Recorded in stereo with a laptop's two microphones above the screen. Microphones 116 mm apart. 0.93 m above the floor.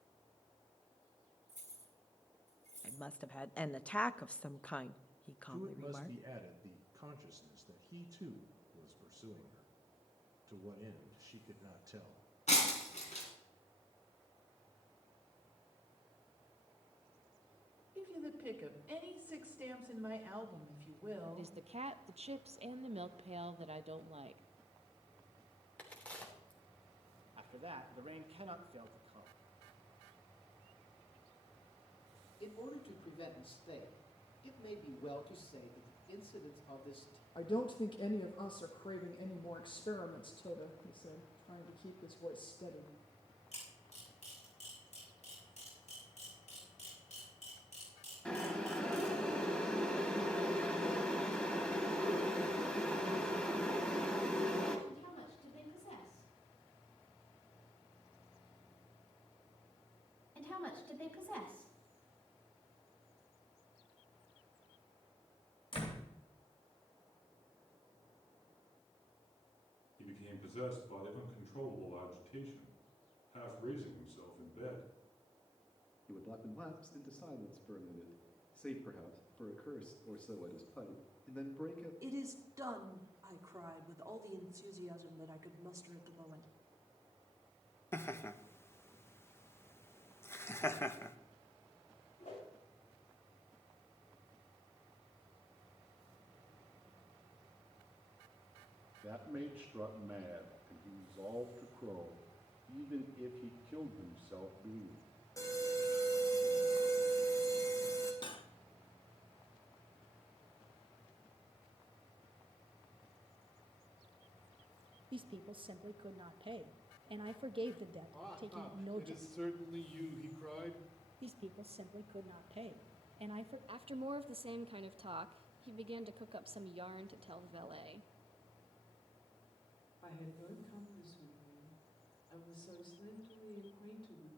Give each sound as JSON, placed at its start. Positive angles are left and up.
{"t": 1.5, "sound": "keys jangling", "side_deg": -75, "distance_m": 2.5}
{"t": 2.8, "sound": "a woman speaking", "side_deg": 10, "distance_m": 0.6}
{"t": 5.5, "sound": "a man speaking", "side_deg": -30, "distance_m": 0.9}
{"t": 12.5, "sound": "breaking glass", "side_deg": 75, "distance_m": 3.5}
{"t": 17.9, "sound": "a woman speaking", "side_deg": -15, "distance_m": 3.0}
{"t": 21.3, "sound": "a woman speaking", "side_deg": -65, "distance_m": 0.7}
{"t": 25.8, "sound": "a crack", "side_deg": 15, "distance_m": 3.0}
{"t": 27.4, "sound": "a man speaking", "side_deg": -55, "distance_m": 1.1}
{"t": 32.4, "sound": "a man speaking", "side_deg": 50, "distance_m": 2.5}
{"t": 37.4, "sound": "a woman speaking", "side_deg": 45, "distance_m": 1.1}
{"t": 43.5, "sound": "a camera shutter", "side_deg": 75, "distance_m": 6.5}
{"t": 48.2, "sound": "boiling", "side_deg": 10, "distance_m": 2.0}
{"t": 54.9, "sound": "a woman speaking", "side_deg": 75, "distance_m": 6.0}
{"t": 60.4, "sound": "a woman speaking", "side_deg": 10, "distance_m": 5.0}
{"t": 65.7, "sound": "a door slam", "side_deg": 50, "distance_m": 2.5}
{"t": 70.0, "sound": "a man speaking", "side_deg": 70, "distance_m": 7.5}
{"t": 76.1, "sound": "a man speaking", "side_deg": 10, "distance_m": 1.5}
{"t": 82.0, "sound": "a woman speaking", "side_deg": -25, "distance_m": 2.5}
{"t": 87.9, "sound": "laughter", "side_deg": 20, "distance_m": 0.8}
{"t": 92.2, "sound": "a whoosh", "side_deg": 85, "distance_m": 7.5}
{"t": 99.0, "sound": "a man speaking", "side_deg": -15, "distance_m": 1.7}
{"t": 105.4, "sound": "an alarm", "side_deg": 30, "distance_m": 2.5}
{"t": 108.2, "sound": "cutlery clinking", "side_deg": 45, "distance_m": 0.8}
{"t": 115.1, "sound": "a woman speaking", "side_deg": -50, "distance_m": 0.7}
{"t": 118.1, "sound": "a man speaking", "side_deg": 5, "distance_m": 3.0}
{"t": 121.2, "sound": "a woman speaking", "side_deg": -60, "distance_m": 0.8}
{"t": 123.7, "sound": "a woman speaking", "side_deg": -50, "distance_m": 0.7}
{"t": 130.0, "sound": "a woman speaking", "side_deg": 45, "distance_m": 2.5}